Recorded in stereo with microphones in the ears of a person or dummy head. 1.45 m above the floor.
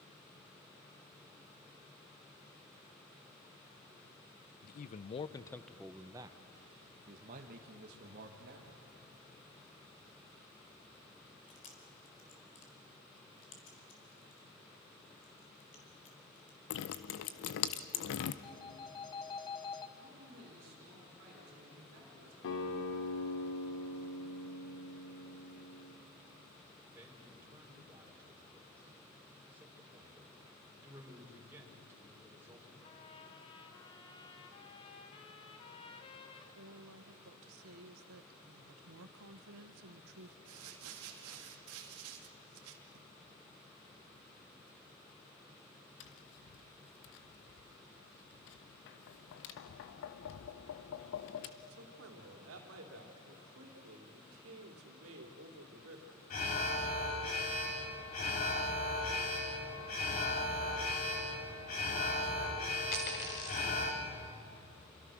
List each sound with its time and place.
4.6 s a man speaking: 55° left (ahead or behind), 0.8 m; by 8.8 s 55° right (ahead or behind), 2 m
11.5 s chewing: 35° left (ahead or behind), 4 m
16.7 s dripping: 60° left (ahead or behind), 0.8 m
18.4 s a phone ringing: 25° left (ahead or behind), 1.0 m
20.0 s a man speaking: 60° right (ahead or behind), 5 m
22.4 s a guitar: 65° left (ahead or behind), 3 m
26.9 s a man speaking: 10° right (ahead or behind), 4.5 m
32.8 s a trumpet: 30° left (ahead or behind), 1.4 m
36.5 s a woman speaking: 70° right (ahead or behind), 1.1 m
40.5 s crumpling: 80° right, 2 m
46.0 s tapping: 55° left (ahead or behind), 0.7 m
51.6 s a man speaking: 80° right, 3 m
56.3 s an alarm: 40° left (ahead or behind), 2.5 m
62.9 s a dropped coin: 35° left (ahead or behind), 1.3 m